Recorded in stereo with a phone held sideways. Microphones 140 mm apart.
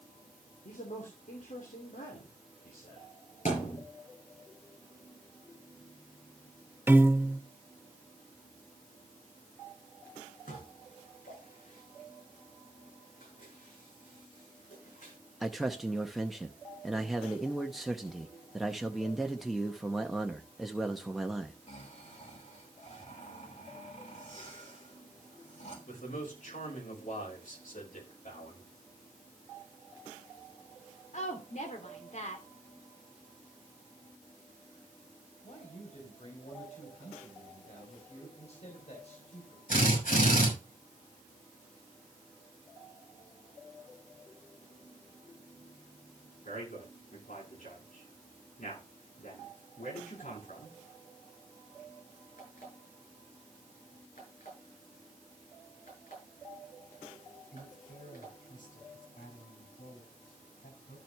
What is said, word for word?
He's a most interesting man, he said. I trust in your friendship, and I have an inward certainty that I shall be indebted to you for my honor as well as for my life. With the most charming of wives, said Dick, bowing. Oh, never mind that. Why you didn't bring one or two countrymen down with you instead of that stupid... Very good, replied the judge. Now, then, where did you come from?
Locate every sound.
0.7 s a man speaking: 75° left (ahead or behind), 3 m
3.5 s a thud: 60° left (ahead or behind), 6 m
6.9 s a piano: 15° right (ahead or behind), 0.8 m
10.5 s dishes clattering: 90° left, 7.5 m
15.4 s a man speaking: centre (ahead or behind), 0.8 m
21.7 s snoring: 55° left (ahead or behind), 3.5 m
25.9 s a man speaking: 75° left (ahead or behind), 5 m
31.1 s a woman speaking: 55° left (ahead or behind), 3 m
35.4 s a man speaking: 50° left (ahead or behind), 4 m
39.7 s a drill: 80° left, 5.5 m
46.5 s a man speaking: 85° left, 9.5 m
52.4 s an alarm clock: 85° left, 7 m
57.5 s a man speaking: 75° left (ahead or behind), 9 m